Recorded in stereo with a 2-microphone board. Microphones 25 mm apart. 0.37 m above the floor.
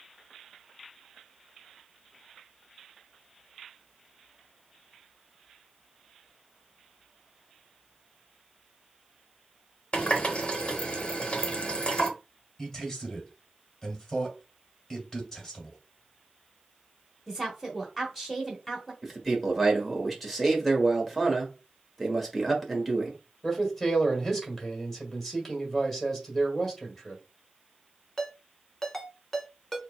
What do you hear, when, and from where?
9.9 s a running tap: 50° left (ahead or behind), 1.1 m
12.6 s a man speaking: 15° left (ahead or behind), 2.5 m
17.3 s a woman speaking: 10° left (ahead or behind), 1.2 m
19.0 s a man speaking: 10° left (ahead or behind), 1.3 m
23.4 s a man speaking: 10° left (ahead or behind), 1.9 m
28.2 s a ringtone: 10° left (ahead or behind), 1.3 m